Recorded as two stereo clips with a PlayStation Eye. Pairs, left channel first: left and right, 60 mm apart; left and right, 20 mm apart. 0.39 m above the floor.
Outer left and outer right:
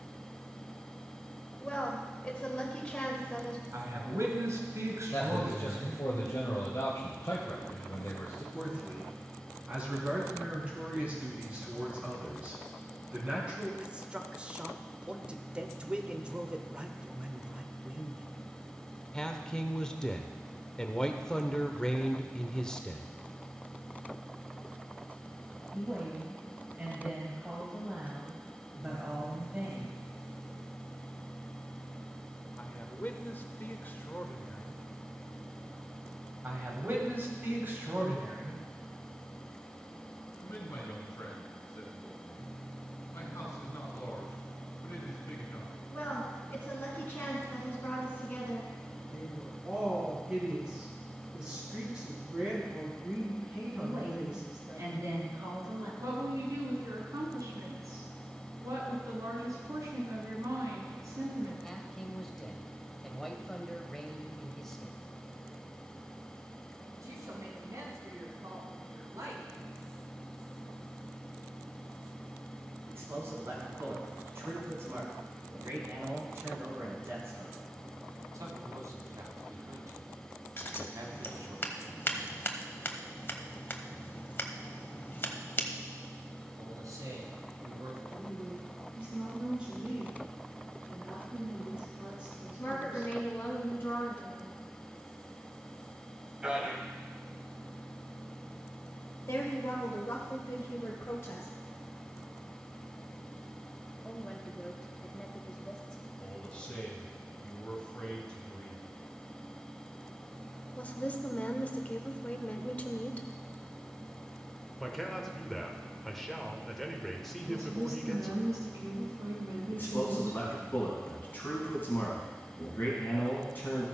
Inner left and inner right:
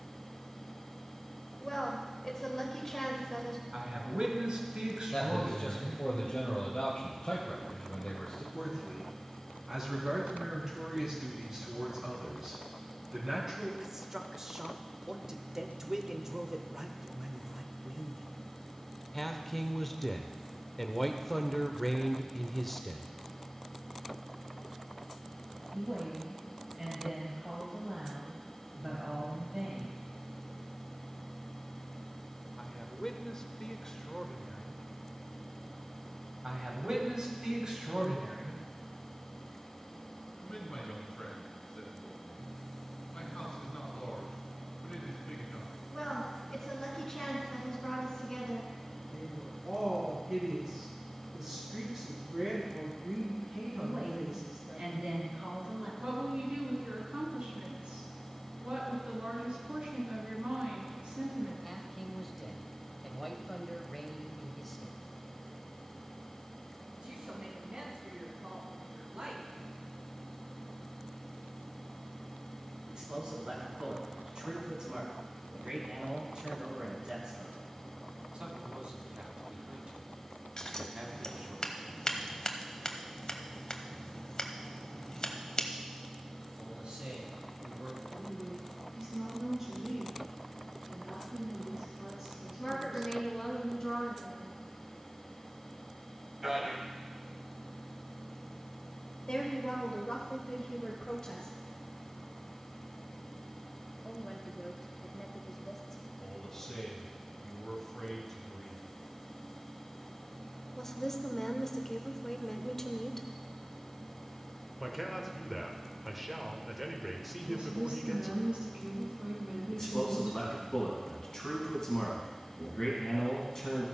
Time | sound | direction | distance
1.6 | a woman speaking | 15° left (ahead or behind) | 2.0 m
3.7 | a man speaking | 55° right (ahead or behind) | 2.5 m
5.1 | a man speaking | 50° left (ahead or behind) | 1.6 m
8.5 | a man speaking | 20° right (ahead or behind) | 4.5 m
13.8 | a man speaking | 20° right (ahead or behind) | 0.9 m
19.1 | a man speaking | 10° left (ahead or behind) | 0.8 m
25.7 | a woman speaking | 20° right (ahead or behind) | 1.8 m
32.6 | a man speaking | 30° left (ahead or behind) | 0.9 m
36.4 | a man speaking | 35° right (ahead or behind) | 2.5 m
40.4 | a man speaking | 55° left (ahead or behind) | 3.5 m
45.9 | a woman speaking | 35° left (ahead or behind) | 3.5 m
49.1 | a woman speaking | 15° right (ahead or behind) | 4 m
53.8 | a woman speaking | 60° right (ahead or behind) | 5.5 m
56.0 | a woman speaking | 60° right (ahead or behind) | 4.5 m
61.6 | a man speaking | 10° left (ahead or behind) | 1.4 m
66.9 | a woman speaking | 55° right (ahead or behind) | 3.5 m
72.9 | a man speaking | 40° right (ahead or behind) | 4 m
78.3 | a man speaking | 70° right (ahead or behind) | 2.5 m
80.6 | scissors | 35° left (ahead or behind) | 0.8 m
86.6 | a man speaking | 65° right (ahead or behind) | 3.5 m
88.1 | a woman speaking | 15° right (ahead or behind) | 4.5 m
92.6 | a woman speaking | 35° left (ahead or behind) | 3.5 m
96.4 | a man speaking | 10° right (ahead or behind) | 2 m
99.3 | a woman speaking | 45° left (ahead or behind) | 1.6 m
104.0 | a woman speaking | 15° left (ahead or behind) | 1.3 m
106.2 | a man speaking | 20° left (ahead or behind) | 2.5 m
110.8 | a woman speaking | 25° left (ahead or behind) | 0.9 m
114.8 | a man speaking | 5° left (ahead or behind) | 1.1 m
117.5 | a woman speaking | 60° right (ahead or behind) | 4 m
119.7 | a man speaking | 35° left (ahead or behind) | 3.5 m